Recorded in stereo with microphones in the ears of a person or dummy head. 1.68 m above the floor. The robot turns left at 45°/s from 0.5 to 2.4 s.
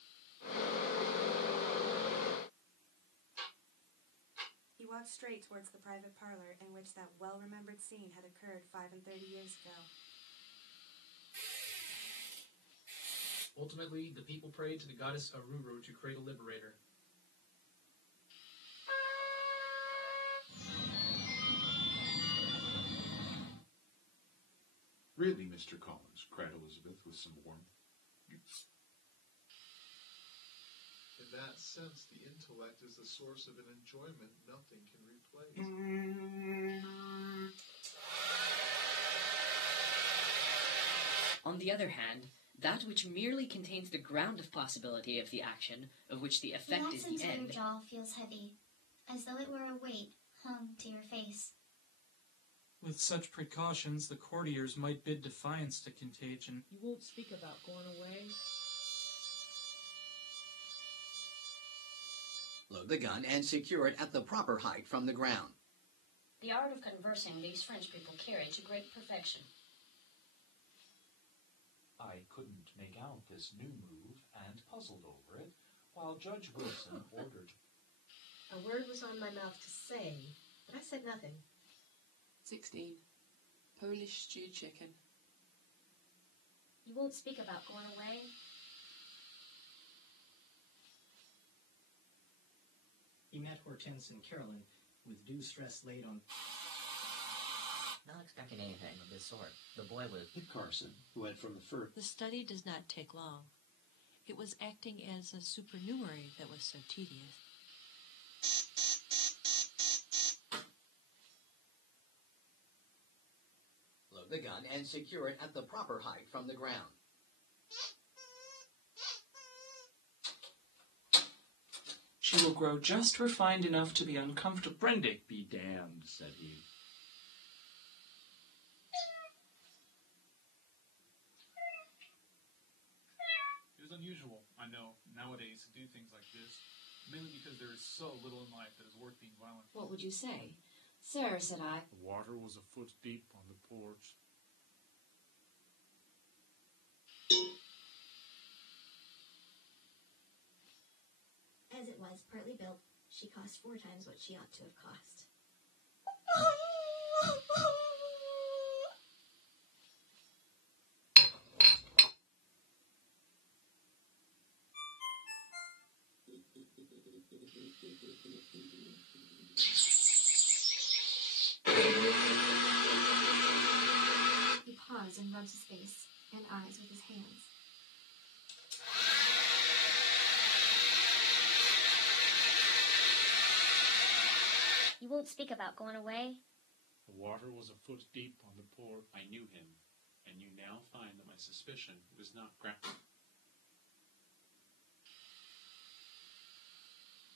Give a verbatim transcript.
He walked straight towards the private parlor in which that well-remembered scene had occurred five and thirty years ago. Ultimately, the people prayed to the goddess Aruru to create a liberator. Really, Mister Collins, cried Elizabeth with some warmth. In that sense, the intellect is the source of an enjoyment nothing can replace. On the other hand, that which merely contains the ground of possibility of the action, of which the effect is the end... The jaw feels heavy, as though it were a weight hung to your face. With such precautions, the courtiers might bid defiance to contagion. You won't speak about going away? Load the gun and secure it at the proper height from the ground. The art of conversing these French people carry to great perfection. I couldn't make out this new move and puzzled over it, while Judge Wilson ordered. A word was on my mouth to say, but I said nothing. Sixteen. Polish stewed chicken. You won't speak about going away? He met Hortense and Carolyn with due stress laid on... Not expecting anything of this sort. The boy was... Kit Carson, who had from the first... The study does not take long. It was acting as a supernumerary that was so tedious. Load the gun and secure it at the proper height from the ground. She will grow just refined enough to be uncomfortable. Prendick be damned, said he. It is unusual, I know, nowadays to do things like this, mainly because there is so little in life that is worth being violent. What would you say? Sir, said I. The water was a foot deep on the porch. As it was, partly built, she cost four times what she ought to have cost. He paused and rubbed his face and eyes with his hands. You won't speak about going away? The water was a foot deep on the porch. I knew him, and you now find that my suspicion was not grounded.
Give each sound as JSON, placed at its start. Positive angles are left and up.
{"t": 3.4, "sound": "ticking", "side_deg": -5, "distance_m": 1.5}
{"t": 4.8, "sound": "a woman speaking", "side_deg": -65, "distance_m": 1.3}
{"t": 11.3, "sound": "a squeak", "side_deg": -10, "distance_m": 1.3}
{"t": 13.6, "sound": "a man speaking", "side_deg": 60, "distance_m": 2.5}
{"t": 18.9, "sound": "a trumpet", "side_deg": 40, "distance_m": 1.4}
{"t": 20.5, "sound": "a phone ringing", "side_deg": 65, "distance_m": 1.4}
{"t": 25.2, "sound": "a man speaking", "side_deg": 60, "distance_m": 1.6}
{"t": 28.5, "sound": "cutlery clinking", "side_deg": 75, "distance_m": 3.0}
{"t": 31.2, "sound": "a man speaking", "side_deg": 80, "distance_m": 2.0}
{"t": 35.6, "sound": "singing", "side_deg": 50, "distance_m": 2.0}
{"t": 37.6, "sound": "a hair dryer", "side_deg": -50, "distance_m": 1.8}
{"t": 41.5, "sound": "a man speaking", "side_deg": 50, "distance_m": 1.1}
{"t": 46.7, "sound": "a woman speaking", "side_deg": 80, "distance_m": 3.0}
{"t": 52.8, "sound": "a man speaking", "side_deg": 60, "distance_m": 0.8}
{"t": 56.7, "sound": "a woman speaking", "side_deg": 40, "distance_m": 0.6}
{"t": 58.3, "sound": "a trumpet", "side_deg": -70, "distance_m": 1.6}
{"t": 62.7, "sound": "a man speaking", "side_deg": -80, "distance_m": 0.6}
{"t": 66.4, "sound": "a woman speaking", "side_deg": 75, "distance_m": 3.0}
{"t": 72.0, "sound": "a man speaking", "side_deg": 30, "distance_m": 1.5}
{"t": 76.5, "sound": "a giggle", "side_deg": -70, "distance_m": 2.0}
{"t": 78.5, "sound": "a woman speaking", "side_deg": 65, "distance_m": 2.5}
{"t": 82.5, "sound": "a woman speaking", "side_deg": -85, "distance_m": 0.9}
{"t": 86.9, "sound": "a woman speaking", "side_deg": 60, "distance_m": 1.4}
{"t": 93.3, "sound": "a man speaking", "side_deg": 55, "distance_m": 3.0}
{"t": 96.3, "sound": "a hair dryer", "side_deg": -20, "distance_m": 1.5}
{"t": 98.0, "sound": "a man speaking", "side_deg": -60, "distance_m": 1.1}
{"t": 100.3, "sound": "a man speaking", "side_deg": 40, "distance_m": 1.1}
{"t": 102.0, "sound": "a woman speaking", "side_deg": 60, "distance_m": 0.5}
{"t": 108.4, "sound": "an alarm", "side_deg": -25, "distance_m": 1.1}
{"t": 110.5, "sound": "a pop", "side_deg": -35, "distance_m": 1.4}
{"t": 114.1, "sound": "a man speaking", "side_deg": 20, "distance_m": 1.2}
{"t": 117.7, "sound": "a squeak", "side_deg": 25, "distance_m": 1.4}
{"t": 120.2, "sound": "a door slam", "side_deg": 40, "distance_m": 2.5}
{"t": 122.2, "sound": "a woman speaking", "side_deg": -70, "distance_m": 1.9}
{"t": 124.8, "sound": "a man speaking", "side_deg": 65, "distance_m": 0.7}
{"t": 128.9, "sound": "a cat meowing", "side_deg": 65, "distance_m": 2.5}
{"t": 133.8, "sound": "a man speaking", "side_deg": -10, "distance_m": 1.8}
{"t": 139.7, "sound": "a woman speaking", "side_deg": 30, "distance_m": 1.5}
{"t": 141.9, "sound": "a man speaking", "side_deg": -65, "distance_m": 0.7}
{"t": 147.3, "sound": "a cowbell", "side_deg": 50, "distance_m": 1.3}
{"t": 151.7, "sound": "a woman speaking", "side_deg": 60, "distance_m": 2.5}
{"t": 156.1, "sound": "crying", "side_deg": 25, "distance_m": 1.3}
{"t": 161.2, "sound": "breaking glass", "side_deg": -10, "distance_m": 1.8}
{"t": 164.7, "sound": "a ringtone", "side_deg": 45, "distance_m": 1.2}
{"t": 166.3, "sound": "a squeak", "side_deg": -25, "distance_m": 1.1}
{"t": 169.6, "sound": "a bird", "side_deg": -65, "distance_m": 2.0}
{"t": 171.7, "sound": "a blender", "side_deg": 50, "distance_m": 2.0}
{"t": 174.7, "sound": "a woman speaking", "side_deg": -90, "distance_m": 1.7}
{"t": 178.5, "sound": "a hair dryer", "side_deg": 65, "distance_m": 1.3}
{"t": 185.0, "sound": "a woman speaking", "side_deg": 0, "distance_m": 0.7}
{"t": 187.1, "sound": "a man speaking", "side_deg": -40, "distance_m": 1.0}
{"t": 189.1, "sound": "a man speaking", "side_deg": -40, "distance_m": 1.3}
{"t": 192.8, "sound": "a pop", "side_deg": 65, "distance_m": 2.0}